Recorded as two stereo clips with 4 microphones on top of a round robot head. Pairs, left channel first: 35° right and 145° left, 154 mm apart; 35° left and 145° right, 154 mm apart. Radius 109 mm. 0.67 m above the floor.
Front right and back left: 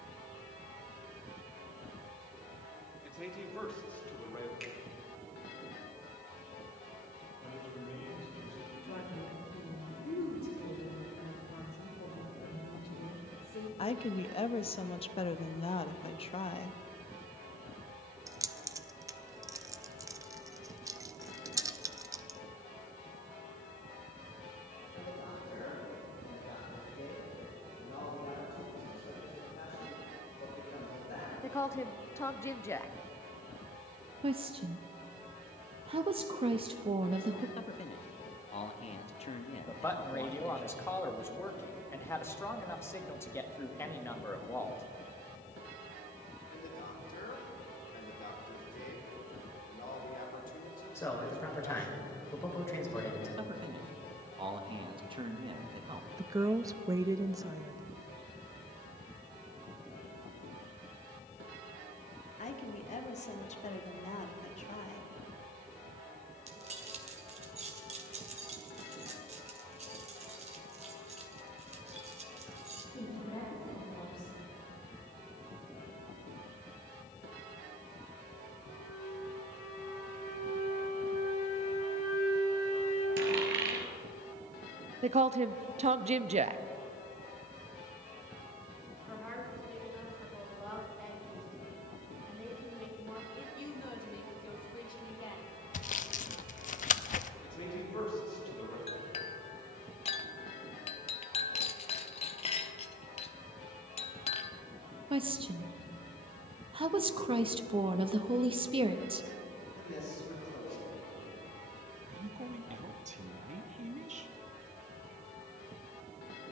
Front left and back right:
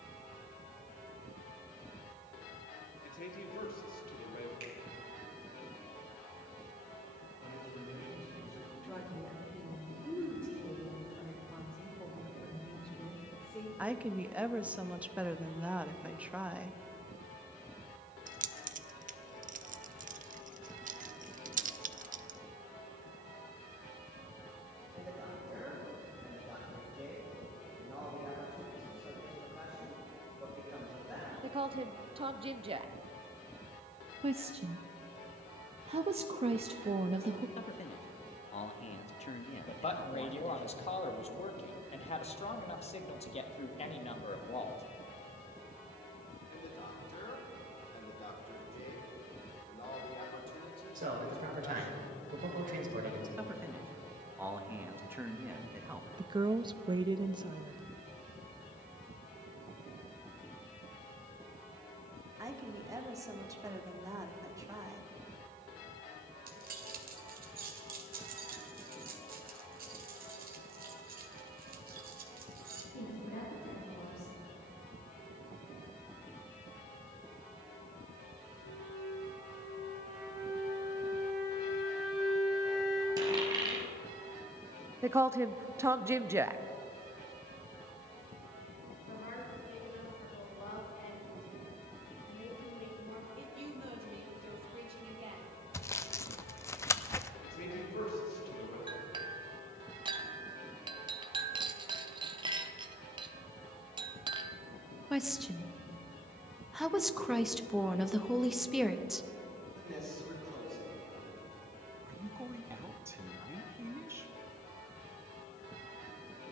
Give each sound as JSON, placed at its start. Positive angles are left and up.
{"t": 3.0, "sound": "a man speaking", "azimuth_deg": 65, "distance_m": 2.5}
{"t": 4.6, "sound": "a finger snap", "azimuth_deg": -130, "distance_m": 3.0}
{"t": 7.4, "sound": "a man speaking", "azimuth_deg": -75, "distance_m": 5.5}
{"t": 8.7, "sound": "a woman speaking", "azimuth_deg": -45, "distance_m": 1.8}
{"t": 13.8, "sound": "a woman speaking", "azimuth_deg": -65, "distance_m": 0.7}
{"t": 18.3, "sound": "keys jangling", "azimuth_deg": -150, "distance_m": 0.7}
{"t": 24.9, "sound": "a man speaking", "azimuth_deg": -60, "distance_m": 3.5}
{"t": 31.4, "sound": "a woman speaking", "azimuth_deg": -105, "distance_m": 0.9}
{"t": 34.2, "sound": "a woman speaking", "azimuth_deg": -175, "distance_m": 0.7}
{"t": 37.6, "sound": "a man speaking", "azimuth_deg": 0, "distance_m": 1.0}
{"t": 39.7, "sound": "a man speaking", "azimuth_deg": 30, "distance_m": 1.5}
{"t": 46.5, "sound": "a man speaking", "azimuth_deg": -15, "distance_m": 3.0}
{"t": 51.0, "sound": "a man speaking", "azimuth_deg": -110, "distance_m": 3.0}
{"t": 53.4, "sound": "a man speaking", "azimuth_deg": 155, "distance_m": 1.3}
{"t": 56.2, "sound": "a woman speaking", "azimuth_deg": -170, "distance_m": 0.5}
{"t": 62.4, "sound": "a woman speaking", "azimuth_deg": -75, "distance_m": 1.4}
{"t": 66.5, "sound": "keys jangling", "azimuth_deg": -170, "distance_m": 1.8}
{"t": 72.9, "sound": "a woman speaking", "azimuth_deg": 20, "distance_m": 5.5}
{"t": 78.6, "sound": "a flute", "azimuth_deg": -55, "distance_m": 5.5}
{"t": 83.2, "sound": "a dropped coin", "azimuth_deg": 150, "distance_m": 1.9}
{"t": 85.0, "sound": "a woman speaking", "azimuth_deg": 150, "distance_m": 0.6}
{"t": 89.1, "sound": "a woman speaking", "azimuth_deg": 50, "distance_m": 5.5}
{"t": 93.3, "sound": "a woman speaking", "azimuth_deg": -95, "distance_m": 2.5}
{"t": 95.7, "sound": "sawing", "azimuth_deg": -30, "distance_m": 0.6}
{"t": 97.4, "sound": "a man speaking", "azimuth_deg": 20, "distance_m": 6.0}
{"t": 98.9, "sound": "a clink", "azimuth_deg": -85, "distance_m": 0.9}
{"t": 105.1, "sound": "a woman speaking", "azimuth_deg": 130, "distance_m": 1.0}
{"t": 109.7, "sound": "a man speaking", "azimuth_deg": -50, "distance_m": 6.5}
{"t": 112.1, "sound": "a woman speaking", "azimuth_deg": 150, "distance_m": 1.1}